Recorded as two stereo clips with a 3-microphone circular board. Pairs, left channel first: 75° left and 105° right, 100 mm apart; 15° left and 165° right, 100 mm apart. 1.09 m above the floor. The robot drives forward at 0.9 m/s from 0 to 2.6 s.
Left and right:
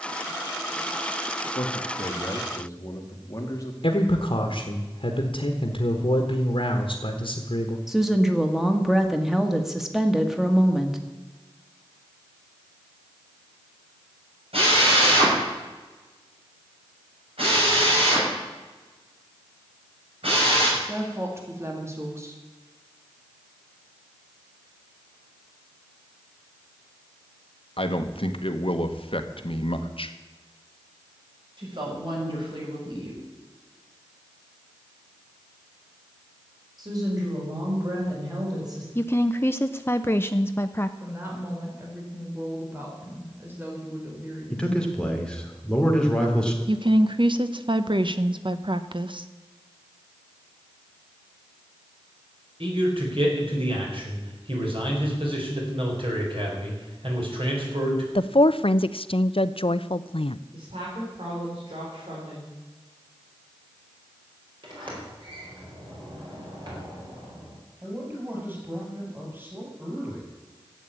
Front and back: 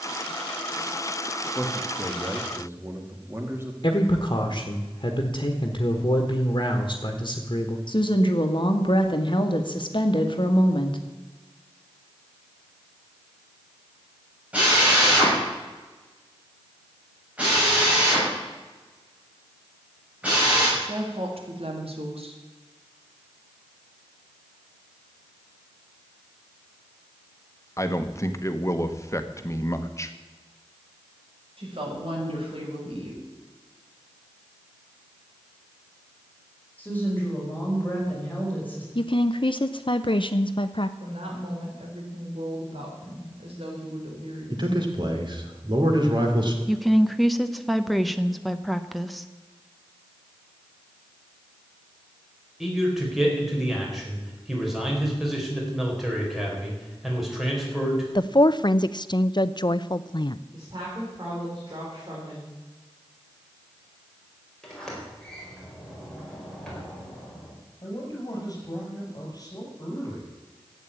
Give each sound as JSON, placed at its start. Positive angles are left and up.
{"t": 1.6, "sound": "a man speaking", "azimuth_deg": 105, "distance_m": 1.8}
{"t": 3.8, "sound": "a man speaking", "azimuth_deg": 55, "distance_m": 1.4}
{"t": 7.9, "sound": "a woman speaking", "azimuth_deg": -20, "distance_m": 1.6}
{"t": 14.5, "sound": "a drill", "azimuth_deg": -90, "distance_m": 7.0}
{"t": 20.8, "sound": "a woman speaking", "azimuth_deg": -165, "distance_m": 2.5}
{"t": 27.8, "sound": "a man speaking", "azimuth_deg": 70, "distance_m": 1.2}
{"t": 31.6, "sound": "a woman speaking", "azimuth_deg": -140, "distance_m": 6.0}
{"t": 36.8, "sound": "a woman speaking", "azimuth_deg": -55, "distance_m": 5.0}
{"t": 39.0, "sound": "a woman speaking", "azimuth_deg": 15, "distance_m": 0.6}
{"t": 41.0, "sound": "a woman speaking", "azimuth_deg": -175, "distance_m": 3.5}
{"t": 44.5, "sound": "a man speaking", "azimuth_deg": 155, "distance_m": 2.5}
{"t": 46.7, "sound": "a woman speaking", "azimuth_deg": -75, "distance_m": 0.8}
{"t": 52.6, "sound": "a man speaking", "azimuth_deg": -75, "distance_m": 4.5}
{"t": 58.1, "sound": "a woman speaking", "azimuth_deg": 55, "distance_m": 0.5}
{"t": 60.5, "sound": "a woman speaking", "azimuth_deg": -120, "distance_m": 4.0}
{"t": 64.6, "sound": "a sliding door", "azimuth_deg": -70, "distance_m": 4.5}
{"t": 67.8, "sound": "a man speaking", "azimuth_deg": -35, "distance_m": 5.5}